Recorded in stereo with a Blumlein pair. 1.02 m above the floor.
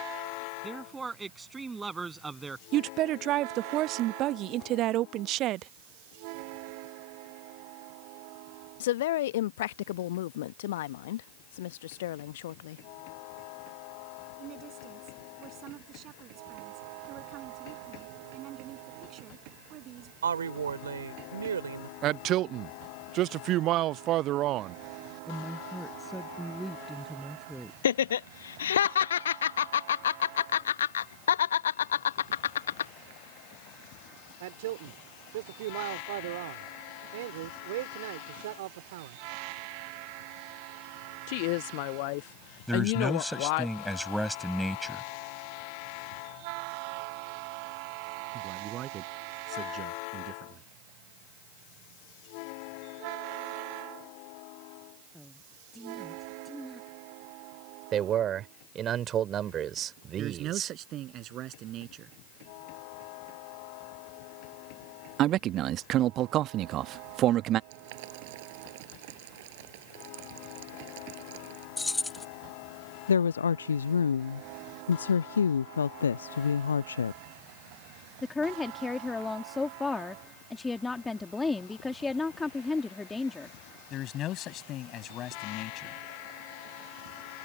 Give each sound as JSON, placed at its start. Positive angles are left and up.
{"t": 0.6, "sound": "a man speaking", "azimuth_deg": -10}
{"t": 2.7, "sound": "a woman speaking", "azimuth_deg": -35}
{"t": 8.8, "sound": "a woman speaking", "azimuth_deg": 55}
{"t": 14.4, "sound": "a woman speaking", "azimuth_deg": -35}
{"t": 20.2, "sound": "a woman speaking", "azimuth_deg": -70}
{"t": 22.0, "sound": "a man speaking", "azimuth_deg": -35}
{"t": 25.3, "sound": "a woman speaking", "azimuth_deg": -5}
{"t": 27.8, "sound": "laughter", "azimuth_deg": 65}
{"t": 34.4, "sound": "a man speaking", "azimuth_deg": -55}
{"t": 41.3, "sound": "a woman speaking", "azimuth_deg": 45}
{"t": 42.7, "sound": "a man speaking", "azimuth_deg": 0}
{"t": 48.3, "sound": "a man speaking", "azimuth_deg": -30}
{"t": 55.1, "sound": "a woman speaking", "azimuth_deg": 0}
{"t": 57.9, "sound": "a man speaking", "azimuth_deg": -25}
{"t": 60.2, "sound": "a man speaking", "azimuth_deg": -35}
{"t": 65.2, "sound": "a man speaking", "azimuth_deg": -30}
{"t": 67.7, "sound": "boiling", "azimuth_deg": -50}
{"t": 71.8, "sound": "keys jangling", "azimuth_deg": 10}
{"t": 73.1, "sound": "a woman speaking", "azimuth_deg": 70}
{"t": 78.2, "sound": "a woman speaking", "azimuth_deg": 10}
{"t": 83.9, "sound": "a man speaking", "azimuth_deg": 35}